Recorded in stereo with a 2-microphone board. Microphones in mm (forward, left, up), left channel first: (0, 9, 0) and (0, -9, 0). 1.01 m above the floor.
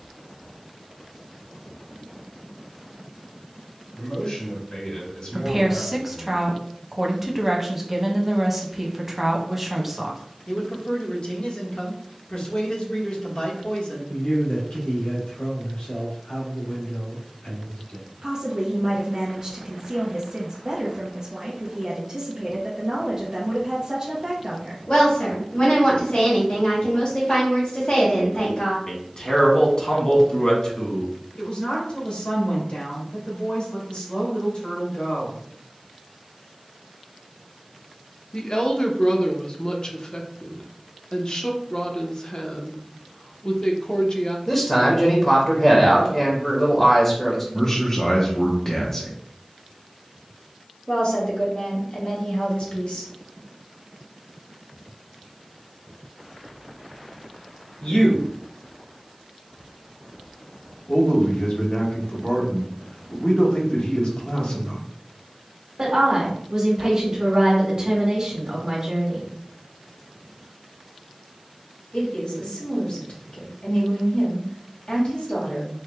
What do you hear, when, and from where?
4.0 s a man speaking: 60° left (ahead or behind), 1.7 m
5.3 s a woman speaking: 10° right (ahead or behind), 0.8 m
10.5 s a man speaking: 60° left (ahead or behind), 1.2 m
14.1 s a man speaking: 85° left, 1.5 m
18.2 s a woman speaking: 30° right (ahead or behind), 0.7 m
24.9 s a woman speaking: 75° left (ahead or behind), 2.0 m
28.9 s a man speaking: 40° left (ahead or behind), 1.3 m
31.4 s a woman speaking: 65° left (ahead or behind), 1.8 m
38.3 s a woman speaking: 40° left (ahead or behind), 0.7 m
44.5 s a man speaking: 30° left (ahead or behind), 0.8 m
47.5 s a man speaking: 25° left (ahead or behind), 0.7 m
50.9 s a woman speaking: 65° left (ahead or behind), 1.4 m
57.8 s a man speaking: 80° left, 2.5 m
60.9 s a man speaking: 65° left (ahead or behind), 1.2 m
65.8 s a woman speaking: 45° right (ahead or behind), 1.5 m
71.9 s a woman speaking: 70° left (ahead or behind), 2 m